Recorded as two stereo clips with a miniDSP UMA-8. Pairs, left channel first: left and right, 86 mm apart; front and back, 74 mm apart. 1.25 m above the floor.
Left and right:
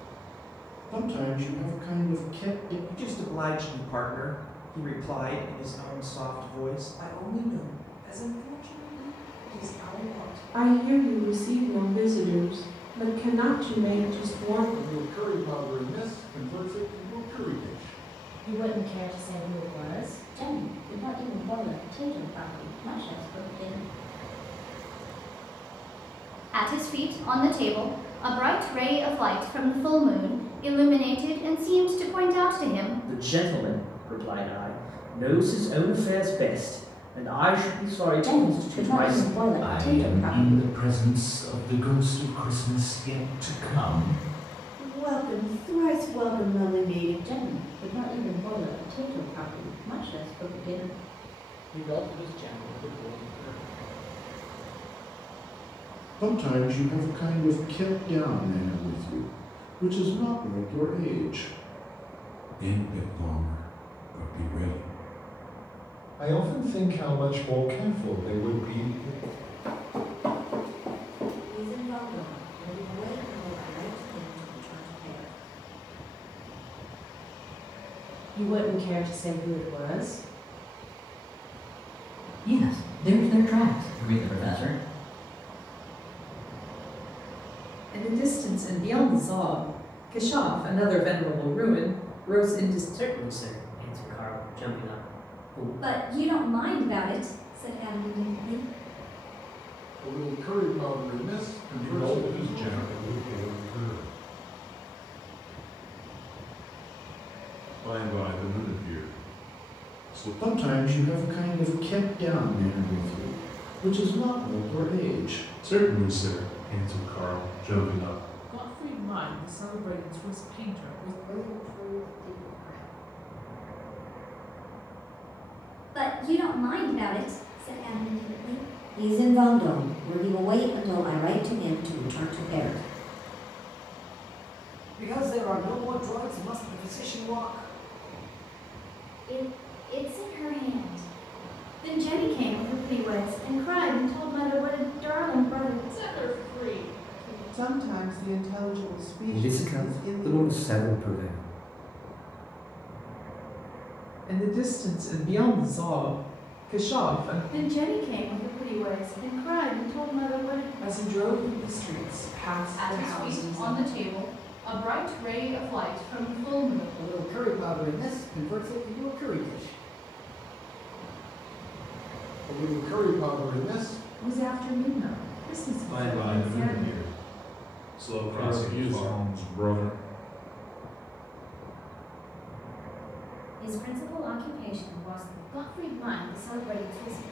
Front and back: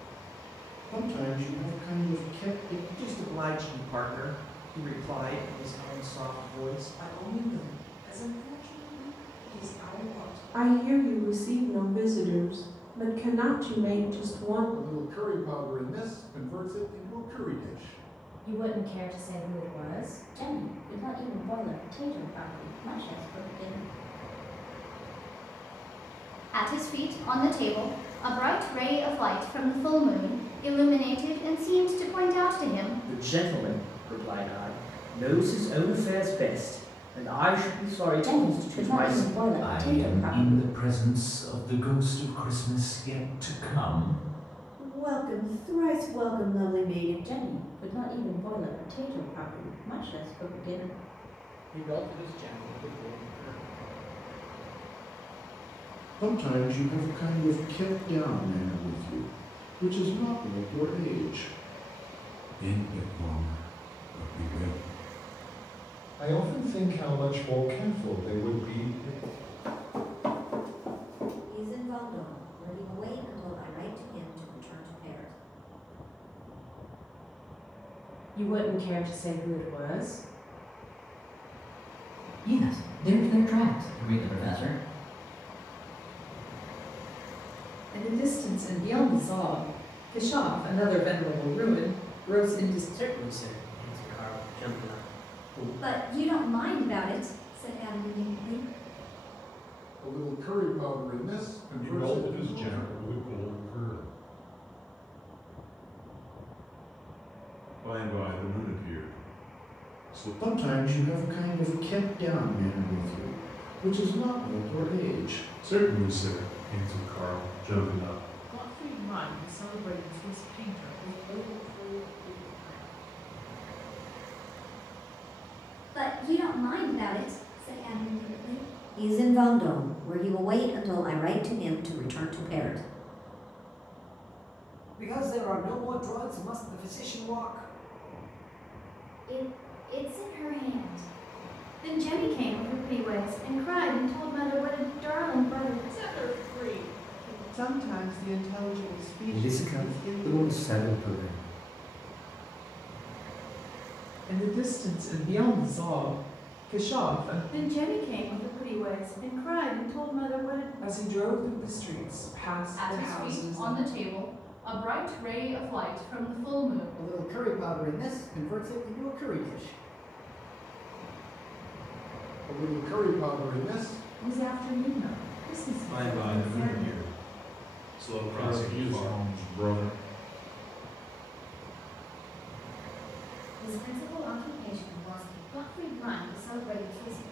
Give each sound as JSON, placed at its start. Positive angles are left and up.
{"t": 0.9, "sound": "a man speaking", "azimuth_deg": -20, "distance_m": 1.8}
{"t": 2.9, "sound": "a man speaking", "azimuth_deg": 150, "distance_m": 0.5}
{"t": 7.0, "sound": "a woman speaking", "azimuth_deg": 40, "distance_m": 1.1}
{"t": 10.5, "sound": "a woman speaking", "azimuth_deg": -130, "distance_m": 0.9}
{"t": 14.7, "sound": "a man speaking", "azimuth_deg": -115, "distance_m": 0.8}
{"t": 18.4, "sound": "a woman speaking", "azimuth_deg": -165, "distance_m": 0.9}
{"t": 20.4, "sound": "a woman speaking", "azimuth_deg": -30, "distance_m": 1.5}
{"t": 26.5, "sound": "a woman speaking", "azimuth_deg": -30, "distance_m": 0.5}
{"t": 33.1, "sound": "a man speaking", "azimuth_deg": -130, "distance_m": 0.7}
{"t": 38.2, "sound": "a woman speaking", "azimuth_deg": 145, "distance_m": 0.6}
{"t": 39.6, "sound": "a man speaking", "azimuth_deg": -30, "distance_m": 1.5}
{"t": 44.8, "sound": "a woman speaking", "azimuth_deg": 170, "distance_m": 0.8}
{"t": 47.2, "sound": "a woman speaking", "azimuth_deg": -15, "distance_m": 1.6}
{"t": 51.7, "sound": "a man speaking", "azimuth_deg": 125, "distance_m": 0.6}
{"t": 56.2, "sound": "a man speaking", "azimuth_deg": 5, "distance_m": 1.2}
{"t": 62.6, "sound": "a man speaking", "azimuth_deg": -140, "distance_m": 1.1}
{"t": 66.2, "sound": "a man speaking", "azimuth_deg": 25, "distance_m": 1.3}
{"t": 69.2, "sound": "running footsteps", "azimuth_deg": -150, "distance_m": 1.3}
{"t": 71.5, "sound": "a woman speaking", "azimuth_deg": 140, "distance_m": 0.8}
{"t": 78.3, "sound": "a woman speaking", "azimuth_deg": 5, "distance_m": 1.5}
{"t": 82.5, "sound": "a man speaking", "azimuth_deg": 10, "distance_m": 0.7}
{"t": 87.9, "sound": "a woman speaking", "azimuth_deg": 0, "distance_m": 1.3}
{"t": 92.9, "sound": "a man speaking", "azimuth_deg": 35, "distance_m": 1.2}
{"t": 95.8, "sound": "a woman speaking", "azimuth_deg": -60, "distance_m": 0.9}
{"t": 100.0, "sound": "a man speaking", "azimuth_deg": -160, "distance_m": 1.0}
{"t": 101.8, "sound": "a man speaking", "azimuth_deg": -20, "distance_m": 1.7}
{"t": 107.8, "sound": "a man speaking", "azimuth_deg": -150, "distance_m": 1.0}
{"t": 110.4, "sound": "a man speaking", "azimuth_deg": 25, "distance_m": 1.3}
{"t": 115.6, "sound": "a man speaking", "azimuth_deg": 180, "distance_m": 0.9}
{"t": 118.5, "sound": "a woman speaking", "azimuth_deg": -65, "distance_m": 0.6}
{"t": 121.2, "sound": "a woman speaking", "azimuth_deg": 45, "distance_m": 1.0}
{"t": 125.9, "sound": "a woman speaking", "azimuth_deg": 5, "distance_m": 1.4}
{"t": 129.0, "sound": "a woman speaking", "azimuth_deg": -90, "distance_m": 0.8}
{"t": 135.0, "sound": "a man speaking", "azimuth_deg": -20, "distance_m": 1.7}
{"t": 139.3, "sound": "a woman speaking", "azimuth_deg": 165, "distance_m": 1.0}
{"t": 141.8, "sound": "a woman speaking", "azimuth_deg": -75, "distance_m": 0.8}
{"t": 145.9, "sound": "a woman speaking", "azimuth_deg": 80, "distance_m": 0.6}
{"t": 147.5, "sound": "a woman speaking", "azimuth_deg": -75, "distance_m": 0.5}
{"t": 149.3, "sound": "a man speaking", "azimuth_deg": 25, "distance_m": 0.5}
{"t": 154.3, "sound": "a woman speaking", "azimuth_deg": -175, "distance_m": 0.8}
{"t": 157.5, "sound": "a woman speaking", "azimuth_deg": 50, "distance_m": 0.9}
{"t": 160.8, "sound": "a woman speaking", "azimuth_deg": -15, "distance_m": 1.5}
{"t": 162.8, "sound": "a woman speaking", "azimuth_deg": -130, "distance_m": 1.4}
{"t": 167.0, "sound": "a man speaking", "azimuth_deg": 60, "distance_m": 1.0}
{"t": 172.5, "sound": "a man speaking", "azimuth_deg": -130, "distance_m": 0.9}
{"t": 174.2, "sound": "a woman speaking", "azimuth_deg": 0, "distance_m": 1.4}
{"t": 175.9, "sound": "a man speaking", "azimuth_deg": -105, "distance_m": 1.2}
{"t": 178.1, "sound": "a man speaking", "azimuth_deg": 130, "distance_m": 0.7}
{"t": 183.6, "sound": "a woman speaking", "azimuth_deg": 10, "distance_m": 1.3}
{"t": 185.5, "sound": "a woman speaking", "azimuth_deg": -45, "distance_m": 0.8}